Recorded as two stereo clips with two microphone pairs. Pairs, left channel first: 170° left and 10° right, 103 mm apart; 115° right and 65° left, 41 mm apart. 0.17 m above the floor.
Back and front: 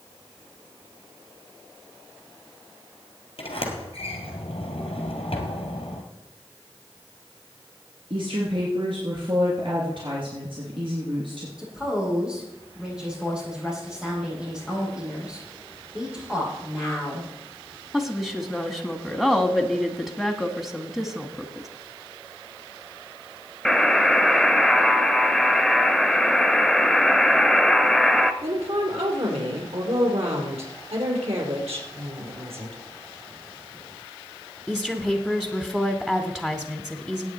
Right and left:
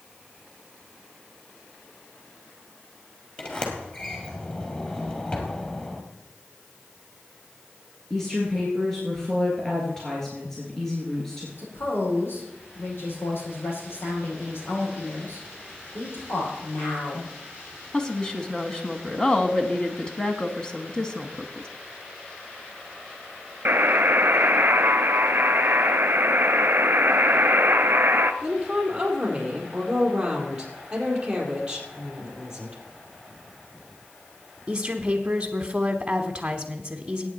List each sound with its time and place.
3.4 s a sliding door: 175° right, 2.5 m
8.1 s a woman speaking: 30° right, 2.5 m
11.6 s a woman speaking: 90° right, 7 m
17.9 s a woman speaking: 105° right, 1.1 m
23.6 s a buzzer: 85° left, 0.8 m
28.4 s a woman speaking: 5° right, 4 m
34.7 s a woman speaking: 75° left, 1.0 m